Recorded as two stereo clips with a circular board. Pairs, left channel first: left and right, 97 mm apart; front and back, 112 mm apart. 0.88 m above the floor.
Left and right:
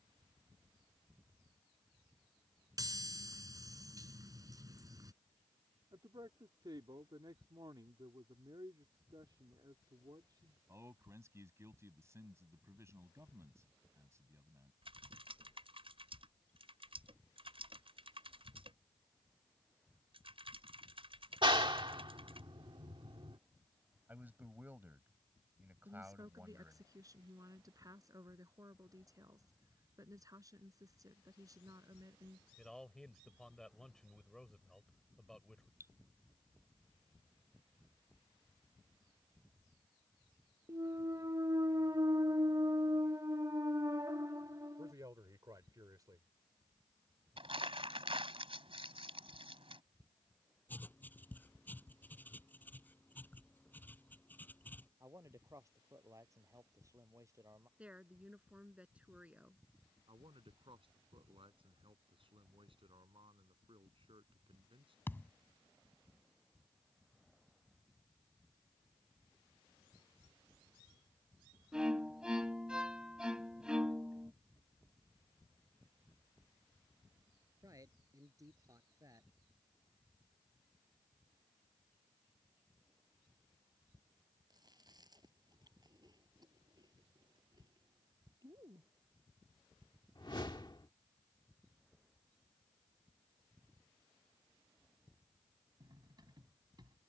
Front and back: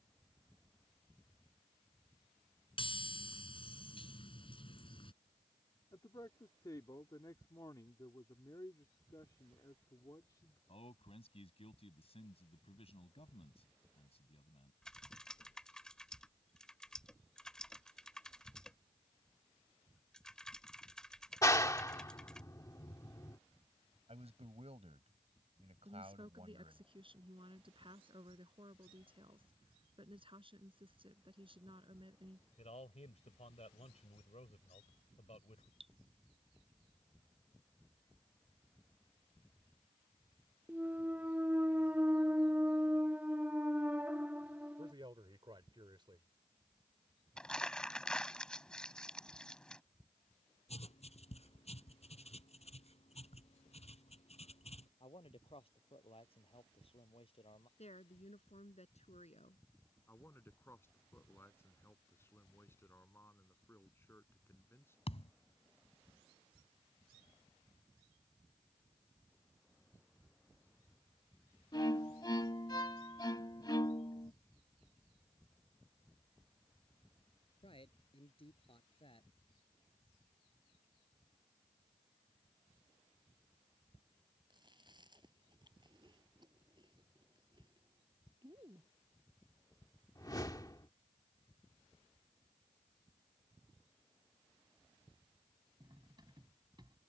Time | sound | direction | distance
2.8 | a chime | 40° right | ?
5.9 | a man speaking | 55° right | ?
10.7 | a man speaking | 30° right | ?
14.8 | typing on a keyboard | 85° right | ?
21.4 | a clap | 60° right | ?
24.1 | a man speaking | 160° right | ?
25.9 | a woman speaking | 140° right | ?
32.6 | a man speaking | 5° left | ?
35.8 | dripping | 150° right | ?
40.7 | a clunk | 115° right | ?
44.8 | a man speaking | 135° right | ?
47.4 | crumpling | 80° right | ?
50.7 | writing | 20° left | ?
55.0 | a man speaking | 35° right | ?
57.8 | a woman speaking | 10° right | ?
60.1 | a man speaking | 70° right | ?
65.1 | a thud | 25° left | ?
71.7 | a violin | 10° right | ?
77.6 | a man speaking | 35° right | ?
84.5 | chewing | 130° right | ?
90.2 | a whoosh | 55° left | ?
95.8 | cutlery clinking | 130° right | ?